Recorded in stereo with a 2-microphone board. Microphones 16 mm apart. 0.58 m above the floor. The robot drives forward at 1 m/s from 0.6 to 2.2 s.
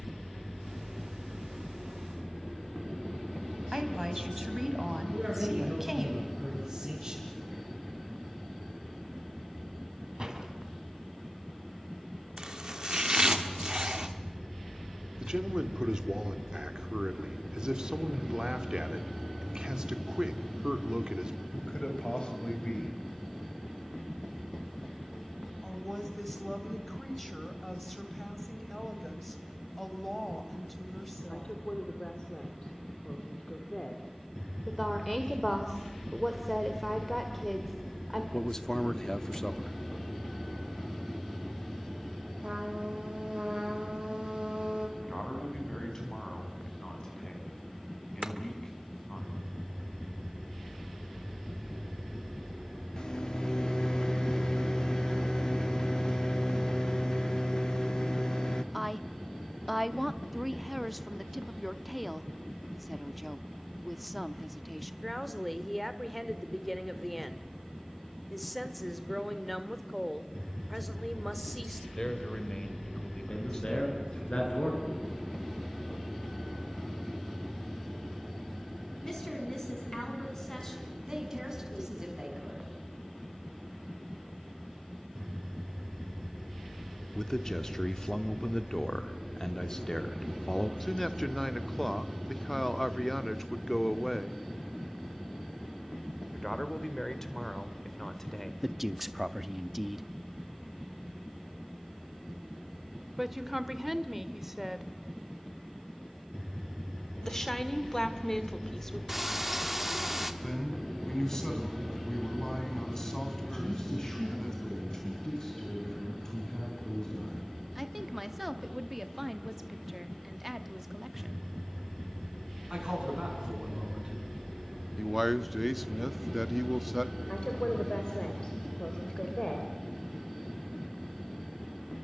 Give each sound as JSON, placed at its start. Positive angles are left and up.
{"t": 3.7, "sound": "a woman speaking", "side_deg": -20, "distance_m": 3.5}
{"t": 5.1, "sound": "a man speaking", "side_deg": -30, "distance_m": 6.5}
{"t": 10.2, "sound": "a door slam", "side_deg": -50, "distance_m": 3.5}
{"t": 12.4, "sound": "chopping", "side_deg": -45, "distance_m": 1.7}
{"t": 15.2, "sound": "a man speaking", "side_deg": -50, "distance_m": 1.8}
{"t": 21.5, "sound": "a man speaking", "side_deg": 55, "distance_m": 3.5}
{"t": 25.6, "sound": "a woman speaking", "side_deg": 10, "distance_m": 3.0}
{"t": 31.3, "sound": "a woman speaking", "side_deg": 50, "distance_m": 1.9}
{"t": 34.7, "sound": "a woman speaking", "side_deg": 5, "distance_m": 1.7}
{"t": 38.3, "sound": "a man speaking", "side_deg": 30, "distance_m": 0.8}
{"t": 42.4, "sound": "a trumpet", "side_deg": -70, "distance_m": 4.0}
{"t": 45.0, "sound": "a man speaking", "side_deg": 30, "distance_m": 5.5}
{"t": 48.2, "sound": "chopping", "side_deg": -35, "distance_m": 1.6}
{"t": 53.0, "sound": "a microwave", "side_deg": 45, "distance_m": 0.6}
{"t": 58.7, "sound": "a woman speaking", "side_deg": -5, "distance_m": 0.8}
{"t": 65.0, "sound": "a woman speaking", "side_deg": 5, "distance_m": 1.6}
{"t": 72.0, "sound": "a man speaking", "side_deg": 35, "distance_m": 2.5}
{"t": 73.3, "sound": "a man speaking", "side_deg": 65, "distance_m": 6.5}
{"t": 79.0, "sound": "a woman speaking", "side_deg": 25, "distance_m": 4.5}
{"t": 81.1, "sound": "a woman speaking", "side_deg": -35, "distance_m": 6.0}
{"t": 87.2, "sound": "a man speaking", "side_deg": 30, "distance_m": 1.1}
{"t": 90.8, "sound": "a man speaking", "side_deg": 10, "distance_m": 1.0}
{"t": 96.3, "sound": "a man speaking", "side_deg": 25, "distance_m": 1.7}
{"t": 98.6, "sound": "a man speaking", "side_deg": -10, "distance_m": 0.7}
{"t": 103.2, "sound": "a woman speaking", "side_deg": -20, "distance_m": 1.4}
{"t": 107.2, "sound": "a woman speaking", "side_deg": 25, "distance_m": 1.9}
{"t": 109.1, "sound": "frying", "side_deg": -15, "distance_m": 1.5}
{"t": 110.4, "sound": "a man speaking", "side_deg": 30, "distance_m": 4.0}
{"t": 113.5, "sound": "a man speaking", "side_deg": 30, "distance_m": 4.5}
{"t": 117.8, "sound": "a woman speaking", "side_deg": -15, "distance_m": 0.9}
{"t": 122.7, "sound": "a man speaking", "side_deg": -55, "distance_m": 6.5}
{"t": 125.0, "sound": "a man speaking", "side_deg": -5, "distance_m": 0.7}
{"t": 127.3, "sound": "a woman speaking", "side_deg": 60, "distance_m": 3.0}